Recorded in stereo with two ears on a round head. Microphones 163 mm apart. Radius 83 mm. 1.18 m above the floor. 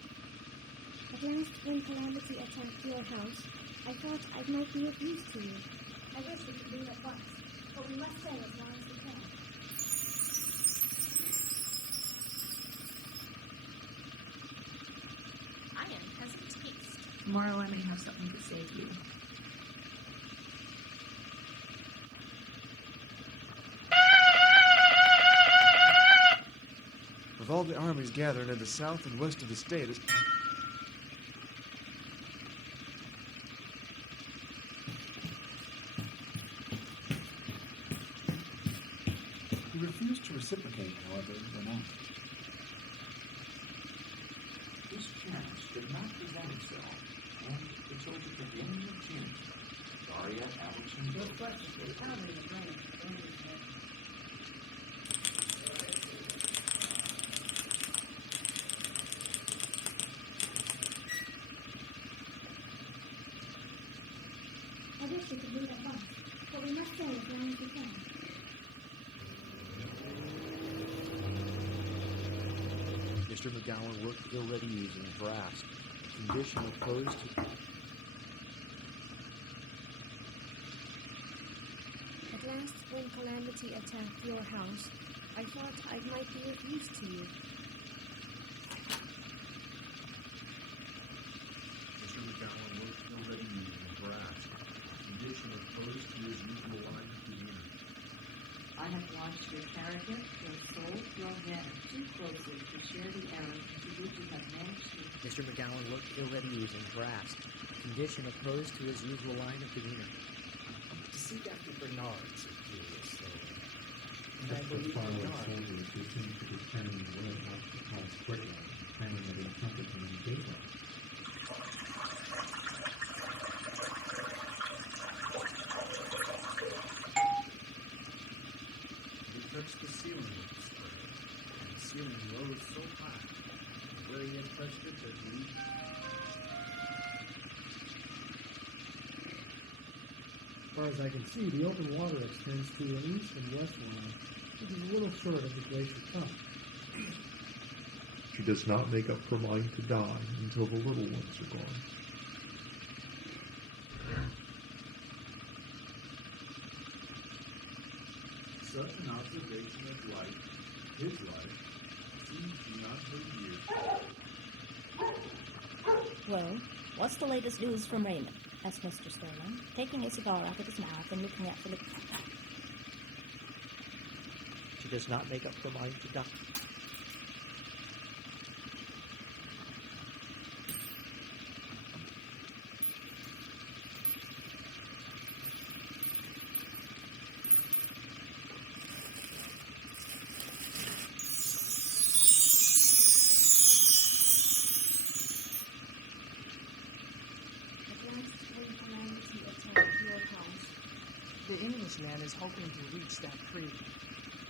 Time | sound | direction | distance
1.1 | a woman speaking | 45° right (ahead or behind) | 0.6 m
6.1 | a woman speaking | 15° right (ahead or behind) | 6 m
9.7 | a chime | 50° right (ahead or behind) | 1.2 m
15.8 | a woman speaking | 70° left (ahead or behind) | 1.6 m
17.2 | a woman speaking | 75° right (ahead or behind) | 1.3 m
23.9 | a scream | 5° right (ahead or behind) | 2 m
27.4 | a man speaking | centre (ahead or behind) | 0.7 m
30.1 | dishes clattering | 50° right (ahead or behind) | 4.5 m
34.9 | running footsteps | 20° right (ahead or behind) | 2 m
39.7 | a man speaking | 40° left (ahead or behind) | 1.7 m
44.9 | a man speaking | 30° right (ahead or behind) | 4 m
51.1 | a man speaking | 35° right (ahead or behind) | 5 m
55.0 | a bell | 70° left (ahead or behind) | 1.4 m
61.1 | a squeak | 65° left (ahead or behind) | 1.5 m
65.0 | a woman speaking | 40° right (ahead or behind) | 2 m
69.2 | a microwave | 40° left (ahead or behind) | 4 m
73.3 | a man speaking | 30° left (ahead or behind) | 0.5 m
76.3 | knocking | 35° left (ahead or behind) | 2 m
82.3 | a woman speaking | 50° right (ahead or behind) | 0.7 m
88.6 | a microwave | 85° left | 1.5 m
92.0 | a man speaking | 80° right | 1.9 m
98.8 | a woman speaking | 5° right (ahead or behind) | 3.5 m
105.2 | a man speaking | 55° left (ahead or behind) | 0.6 m
111.1 | a man speaking | 25° left (ahead or behind) | 2.5 m
114.5 | a man speaking | 80° left | 4 m
121.2 | a running tap | 15° right (ahead or behind) | 6.5 m
127.2 | a doorbell | 5° right (ahead or behind) | 0.5 m
129.3 | a man speaking | 80° left | 2.5 m
135.5 | a flute | 80° right | 1.5 m
140.8 | a man speaking | 55° right (ahead or behind) | 1.0 m
146.9 | throat clearing | 45° right (ahead or behind) | 1.2 m
148.3 | a man speaking | 45° right (ahead or behind) | 0.8 m
153.9 | breathing | 55° left (ahead or behind) | 2.5 m
158.6 | a man speaking | 50° right (ahead or behind) | 4 m
163.7 | a dog barking | 20° right (ahead or behind) | 5 m
166.3 | a woman speaking | 35° right (ahead or behind) | 0.6 m
171.9 | a microwave | 10° right (ahead or behind) | 6.5 m
174.8 | a man speaking | 35° right (ahead or behind) | 0.6 m
176.3 | crushing | 10° right (ahead or behind) | 6.5 m
180.7 | a dropped coin | 40° right (ahead or behind) | 5.5 m
182.8 | a rattle | 5° right (ahead or behind) | 1.1 m
188.8 | crumpling | 45° right (ahead or behind) | 0.9 m
191.2 | a chime | 35° right (ahead or behind) | 1.3 m
197.9 | a woman speaking | 50° left (ahead or behind) | 3 m
199.8 | a piano | 55° right (ahead or behind) | 1.0 m
201.4 | a woman speaking | 20° left (ahead or behind) | 1.0 m